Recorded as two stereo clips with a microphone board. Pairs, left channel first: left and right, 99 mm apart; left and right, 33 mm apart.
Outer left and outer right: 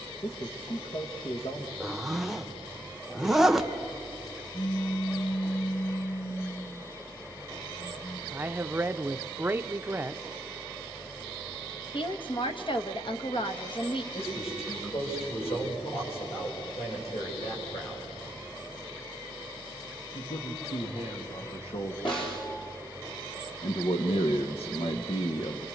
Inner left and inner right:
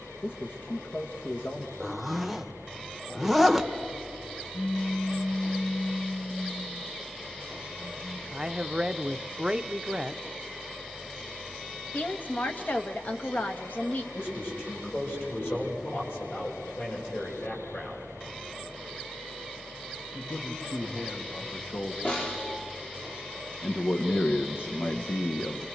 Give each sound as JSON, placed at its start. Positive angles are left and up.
{"t": 0.2, "sound": "a man speaking", "side_deg": 75, "distance_m": 1.7}
{"t": 1.8, "sound": "a zipper", "side_deg": -5, "distance_m": 0.9}
{"t": 4.5, "sound": "a pop", "side_deg": 70, "distance_m": 1.3}
{"t": 8.3, "sound": "a man speaking", "side_deg": -25, "distance_m": 0.6}
{"t": 11.9, "sound": "a woman speaking", "side_deg": 60, "distance_m": 1.4}
{"t": 14.1, "sound": "a man speaking", "side_deg": 80, "distance_m": 7.0}
{"t": 20.1, "sound": "a man speaking", "side_deg": 80, "distance_m": 1.9}
{"t": 22.1, "sound": "a snare drum", "side_deg": 55, "distance_m": 4.0}
{"t": 23.6, "sound": "a man speaking", "side_deg": 75, "distance_m": 1.0}